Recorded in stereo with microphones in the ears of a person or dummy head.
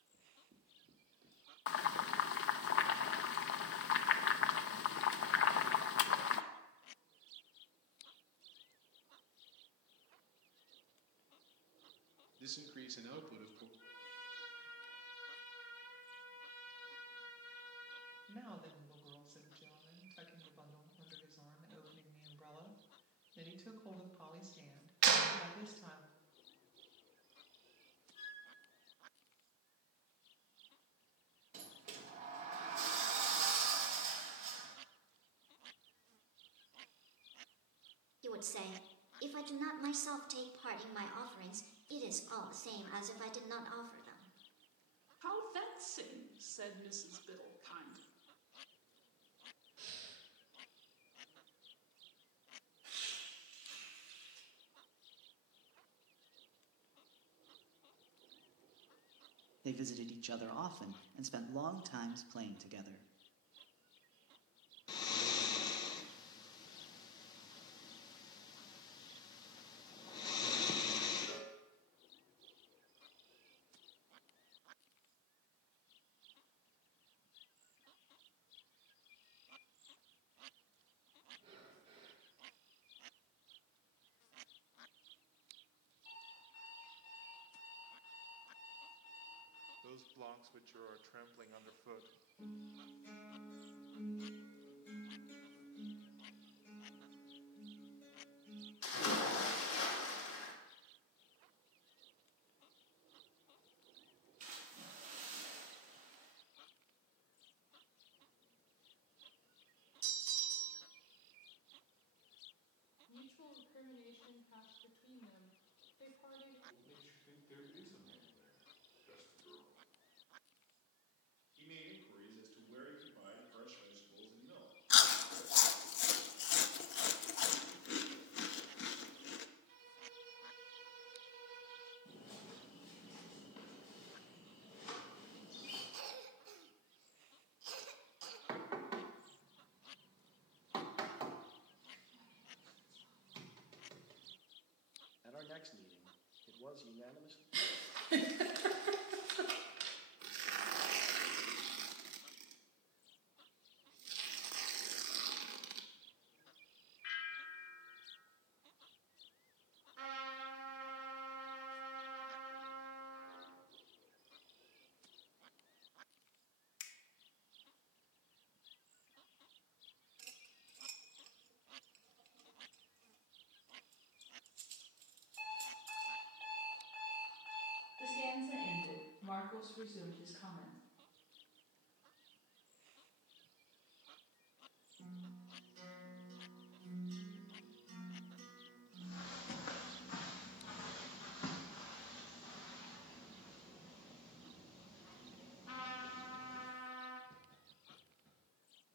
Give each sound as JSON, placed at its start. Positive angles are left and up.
{"t": 0.1, "sound": "footsteps", "side_deg": -40, "distance_m": 3.0}
{"t": 1.7, "sound": "boiling", "side_deg": 70, "distance_m": 0.6}
{"t": 12.4, "sound": "a man speaking", "side_deg": -55, "distance_m": 1.2}
{"t": 13.8, "sound": "a trumpet", "side_deg": 15, "distance_m": 6.5}
{"t": 18.3, "sound": "a woman speaking", "side_deg": 0, "distance_m": 2.0}
{"t": 25.0, "sound": "a clap", "side_deg": -65, "distance_m": 1.9}
{"t": 28.1, "sound": "a flute", "side_deg": 40, "distance_m": 5.0}
{"t": 31.5, "sound": "a sliding door", "side_deg": -40, "distance_m": 1.4}
{"t": 38.2, "sound": "a woman speaking", "side_deg": -70, "distance_m": 1.2}
{"t": 45.2, "sound": "a woman speaking", "side_deg": -85, "distance_m": 1.3}
{"t": 49.8, "sound": "breathing", "side_deg": -40, "distance_m": 1.7}
{"t": 52.8, "sound": "laughter", "side_deg": -75, "distance_m": 3.5}
{"t": 59.6, "sound": "a man speaking", "side_deg": -80, "distance_m": 0.7}
{"t": 64.9, "sound": "snoring", "side_deg": 25, "distance_m": 0.8}
{"t": 71.3, "sound": "a cowbell", "side_deg": 30, "distance_m": 3.5}
{"t": 81.3, "sound": "breathing", "side_deg": -30, "distance_m": 1.7}
{"t": 86.0, "sound": "an alarm clock", "side_deg": 35, "distance_m": 5.5}
{"t": 89.8, "sound": "a man speaking", "side_deg": -65, "distance_m": 0.7}
{"t": 92.4, "sound": "a guitar", "side_deg": 15, "distance_m": 4.5}
{"t": 98.8, "sound": "a splash", "side_deg": 85, "distance_m": 2.5}
{"t": 104.4, "sound": "a splash", "side_deg": -45, "distance_m": 4.0}
{"t": 110.0, "sound": "a bell", "side_deg": -70, "distance_m": 1.0}
{"t": 113.1, "sound": "a woman speaking", "side_deg": 60, "distance_m": 1.2}
{"t": 116.7, "sound": "a man speaking", "side_deg": 20, "distance_m": 4.5}
{"t": 121.6, "sound": "a man speaking", "side_deg": -75, "distance_m": 2.5}
{"t": 124.9, "sound": "chewing", "side_deg": 55, "distance_m": 0.7}
{"t": 129.7, "sound": "a violin", "side_deg": -65, "distance_m": 1.4}
{"t": 132.1, "sound": "a bird", "side_deg": 40, "distance_m": 5.0}
{"t": 135.9, "sound": "a cough", "side_deg": -80, "distance_m": 1.1}
{"t": 138.5, "sound": "knocking", "side_deg": -20, "distance_m": 1.1}
{"t": 145.2, "sound": "a man speaking", "side_deg": 5, "distance_m": 1.1}
{"t": 147.5, "sound": "a giggle", "side_deg": -70, "distance_m": 1.6}
{"t": 150.2, "sound": "tearing paper", "side_deg": -60, "distance_m": 0.8}
{"t": 157.0, "sound": "a bell", "side_deg": 60, "distance_m": 0.8}
{"t": 160.0, "sound": "a trumpet", "side_deg": -80, "distance_m": 2.5}
{"t": 166.8, "sound": "a finger snap", "side_deg": 75, "distance_m": 0.7}
{"t": 170.2, "sound": "cutlery clinking", "side_deg": -45, "distance_m": 1.0}
{"t": 175.4, "sound": "an alarm clock", "side_deg": -5, "distance_m": 4.0}
{"t": 178.0, "sound": "a woman speaking", "side_deg": 30, "distance_m": 6.5}
{"t": 185.0, "sound": "a guitar", "side_deg": -35, "distance_m": 4.5}
{"t": 189.0, "sound": "footsteps", "side_deg": 60, "distance_m": 3.0}
{"t": 195.7, "sound": "a trumpet", "side_deg": 85, "distance_m": 1.8}
{"t": 197.3, "sound": "tapping", "side_deg": 0, "distance_m": 6.0}